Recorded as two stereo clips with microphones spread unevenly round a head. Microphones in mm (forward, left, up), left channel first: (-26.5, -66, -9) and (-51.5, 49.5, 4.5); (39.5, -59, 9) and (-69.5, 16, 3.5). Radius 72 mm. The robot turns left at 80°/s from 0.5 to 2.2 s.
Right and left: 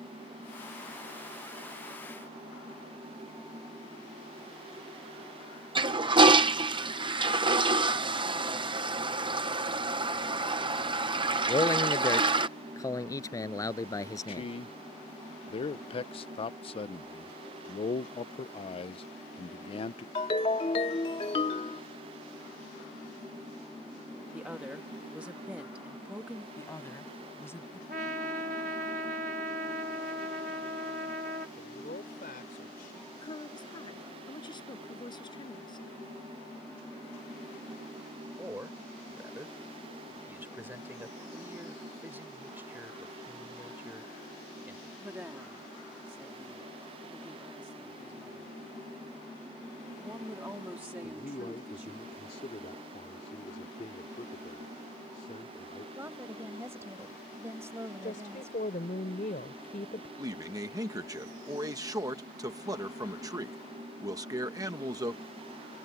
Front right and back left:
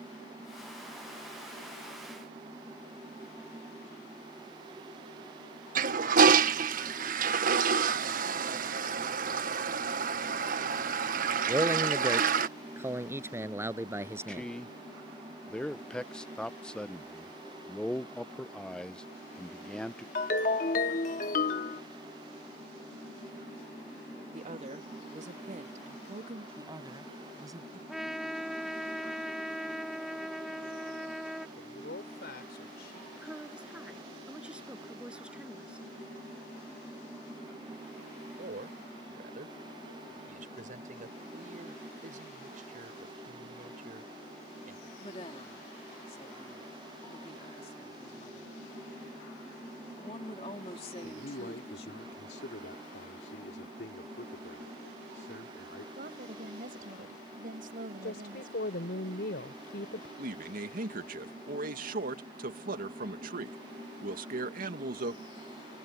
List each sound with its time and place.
5.8 s a toilet flushing: 150° left
11.5 s a man speaking: 140° right
14.3 s a man speaking: 120° right
20.1 s a ringtone: 25° right
24.3 s a woman speaking: straight behind
26.6 s a woman speaking: 150° right
27.9 s a trumpet: 55° left
31.6 s a man speaking: 40° right
33.1 s a woman speaking: 130° right
38.4 s a man speaking: 175° left
45.0 s a woman speaking: 25° left
51.0 s a man speaking: 25° right
56.0 s a woman speaking: 170° left
58.0 s a woman speaking: 35° right
60.2 s a man speaking: 165° left